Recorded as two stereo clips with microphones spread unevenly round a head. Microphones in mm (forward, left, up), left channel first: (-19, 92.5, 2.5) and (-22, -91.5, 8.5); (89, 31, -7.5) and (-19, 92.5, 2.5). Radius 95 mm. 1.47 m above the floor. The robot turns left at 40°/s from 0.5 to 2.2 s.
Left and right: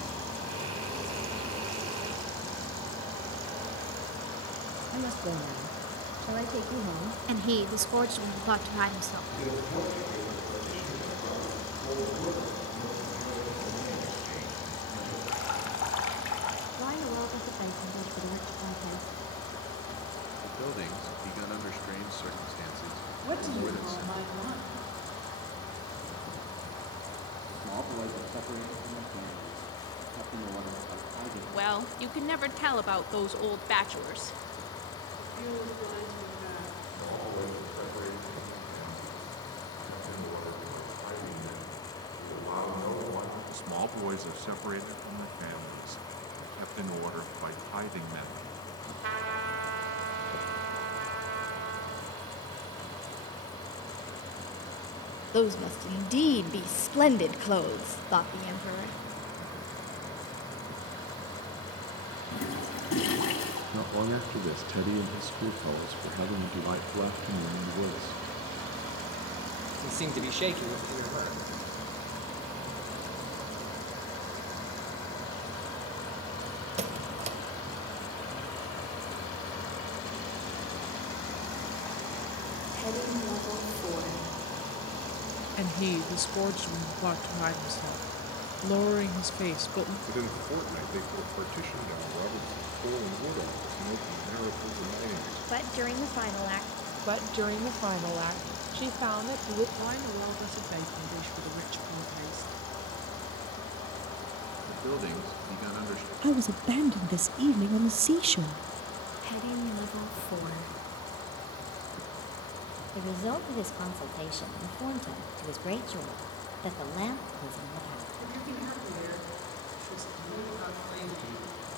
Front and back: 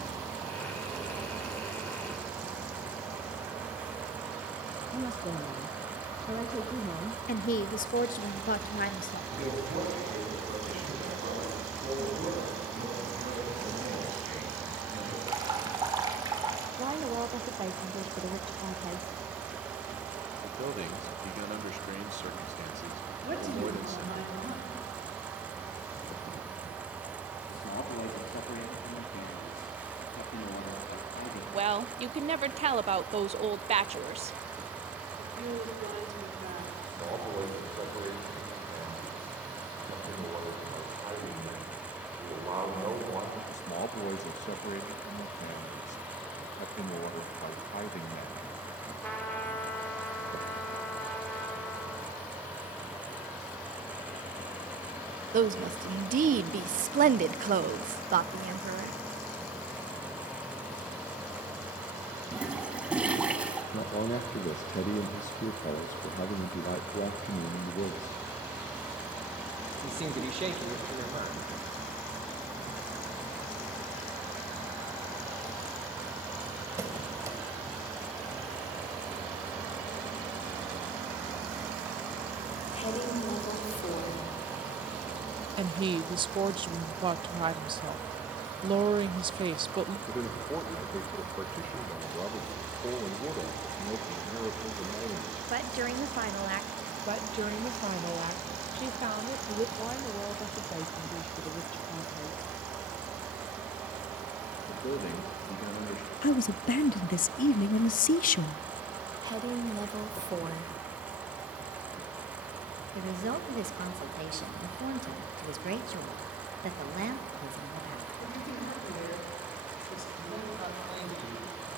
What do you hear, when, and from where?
4.9 s a woman speaking: 140° right, 1.4 m
7.3 s a woman speaking: 70° right, 0.9 m
9.3 s a man speaking: 140° left, 9.5 m
15.2 s dripping: 95° left, 6 m
16.8 s a woman speaking: 100° left, 1.5 m
20.4 s a man speaking: 125° left, 1.3 m
23.2 s a woman speaking: 155° right, 4.5 m
27.5 s a man speaking: 25° right, 3 m
31.5 s a woman speaking: 110° left, 0.8 m
35.2 s a woman speaking: 130° left, 5.5 m
36.8 s a man speaking: 100° left, 5.5 m
43.5 s a man speaking: 85° right, 1.4 m
49.0 s a trumpet: 110° right, 4 m
55.3 s a woman speaking: 140° left, 0.8 m
62.3 s a toilet flushing: 70° left, 3.5 m
63.7 s a man speaking: 80° right, 1.1 m
69.8 s a man speaking: 145° right, 2.5 m
76.8 s a squeak: 140° right, 2.5 m
82.7 s a woman speaking: 10° left, 4.5 m
85.6 s a woman speaking: 115° left, 0.5 m
90.1 s a man speaking: 130° right, 2 m
95.5 s a woman speaking: 140° left, 1.0 m
97.1 s a woman speaking: 155° right, 0.7 m
99.8 s a woman speaking: 110° right, 0.9 m
104.7 s a man speaking: 80° right, 2 m
106.2 s a man speaking: 30° right, 0.5 m
109.2 s a woman speaking: 90° left, 1.5 m
113.0 s a woman speaking: 150° left, 2.5 m
118.2 s a man speaking: 60° right, 4.5 m
120.2 s a man speaking: 110° left, 9 m